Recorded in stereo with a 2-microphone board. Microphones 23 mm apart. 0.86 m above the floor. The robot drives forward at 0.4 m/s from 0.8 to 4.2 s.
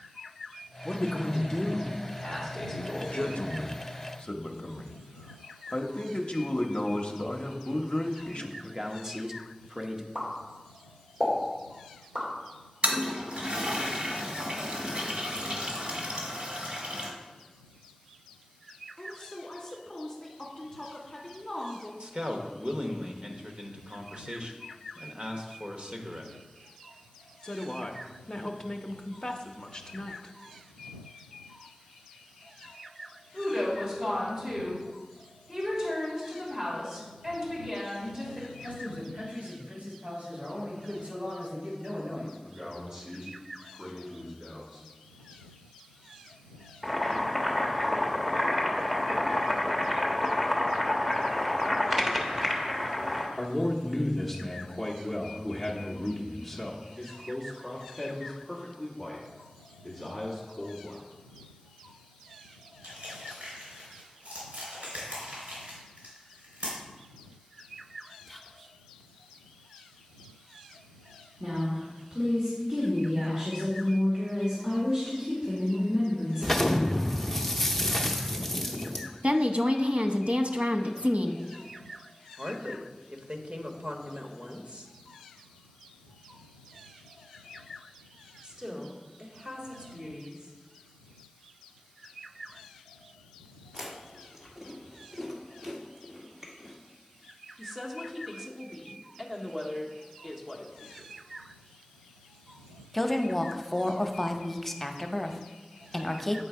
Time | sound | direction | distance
0.8 | a man speaking | 15° left (ahead or behind) | 1.6 m
3.1 | a man speaking | 65° left (ahead or behind) | 0.7 m
8.6 | a man speaking | 20° right (ahead or behind) | 0.8 m
10.2 | a pop | 45° right (ahead or behind) | 2.5 m
12.8 | a toilet flushing | 60° right (ahead or behind) | 1.6 m
19.0 | a woman speaking | 30° left (ahead or behind) | 1.8 m
22.0 | a man speaking | 45° right (ahead or behind) | 1.0 m
27.4 | a woman speaking | 40° left (ahead or behind) | 0.7 m
33.3 | a woman speaking | 20° right (ahead or behind) | 2.5 m
38.5 | a man speaking | 65° right (ahead or behind) | 3.5 m
42.4 | a man speaking | 40° right (ahead or behind) | 3.5 m
46.8 | boiling | 10° right (ahead or behind) | 1.0 m
53.4 | a man speaking | 5° left (ahead or behind) | 0.9 m
57.0 | a man speaking | 15° right (ahead or behind) | 1.5 m
62.8 | crushing | 70° right (ahead or behind) | 3.5 m
68.3 | whispering | centre (ahead or behind) | 1.2 m
71.4 | a woman speaking | 40° right (ahead or behind) | 1.6 m
76.4 | an explosion | 15° left (ahead or behind) | 0.7 m
79.2 | a woman speaking | 60° right (ahead or behind) | 0.7 m
82.4 | a woman speaking | 55° right (ahead or behind) | 1.0 m
88.4 | a woman speaking | 35° right (ahead or behind) | 1.9 m
93.7 | chewing | 20° right (ahead or behind) | 1.5 m
97.6 | a woman speaking | centre (ahead or behind) | 1.1 m
102.9 | a woman speaking | 15° left (ahead or behind) | 0.6 m